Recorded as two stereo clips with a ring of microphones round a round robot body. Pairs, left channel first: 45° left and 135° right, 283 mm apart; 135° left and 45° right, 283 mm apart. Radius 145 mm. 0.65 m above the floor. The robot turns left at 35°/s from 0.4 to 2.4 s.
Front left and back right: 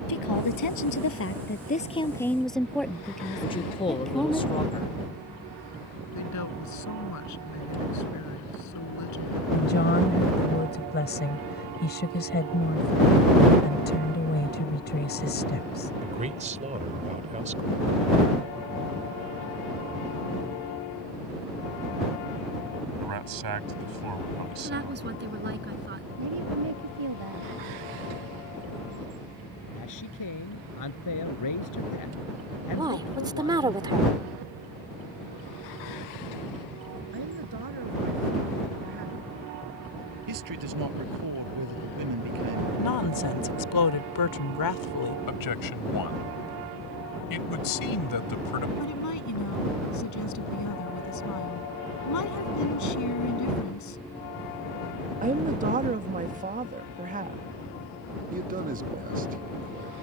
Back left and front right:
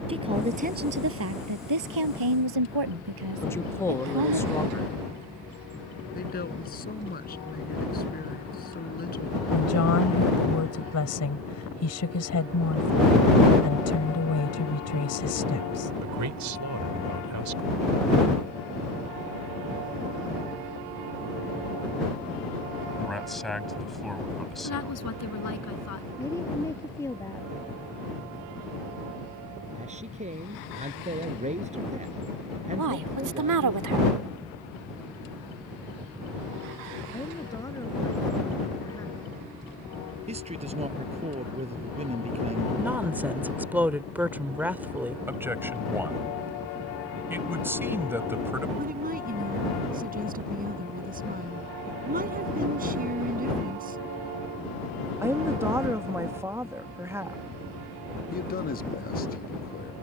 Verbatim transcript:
She called attention to the fact that this campaign was important because... Could you pull a little stronger? I think there'll be so much negative experience, so little. When John heard the words of blessing, he shook his head mournfully and turned away to retrace his steps. A great slaughter without housekeeping. The rat sagged to the floor before the sun. That was what they were like, I thought. Maybe it will make you feel better. As she came, Anthea raised her head. Why? What's the matter with her? I'm the daughter of History does not record whether the women became... Nonsense, exploded Bertram wrathfully. Objection one. It would seem that the... But it might, you know, suggested the other with a smile. Might have been sheer indifference. I'm the daughter of my father, perhaps. He had done his best, he declared.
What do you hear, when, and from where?
0.1 s a woman speaking: 25° left; by 4.4 s 45° right
3.4 s a man speaking: 70° left
6.2 s a woman speaking: 75° left
9.5 s a woman speaking: 100° left
16.0 s a man speaking: 70° right
23.0 s a man speaking: 135° right
24.6 s a woman speaking: 170° left
26.2 s a woman speaking: 145° right
29.8 s a man speaking: 20° left
32.8 s a woman speaking: 60° right
37.1 s a woman speaking: 145° right
40.3 s a man speaking: 115° right
42.8 s a woman speaking: 40° left
45.3 s a man speaking: 35° left
48.8 s a woman speaking: 15° left
55.2 s a woman speaking: 115° right
58.3 s a man speaking: straight behind